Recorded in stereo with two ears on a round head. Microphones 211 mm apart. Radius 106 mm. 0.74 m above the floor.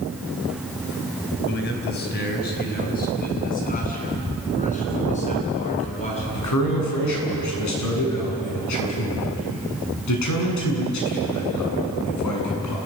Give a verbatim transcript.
Going up the stairs, you know, it's, it's not rushing from the second floor to watch. Curling fresh horse, I started out in a chicken. Determined to reach Canada if I could pop.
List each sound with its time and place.
1.4 s a man speaking: 50° left (ahead or behind), 5 m; by 6.2 s 30° left (ahead or behind), 10 m
6.3 s a man speaking: 85° left, 8.5 m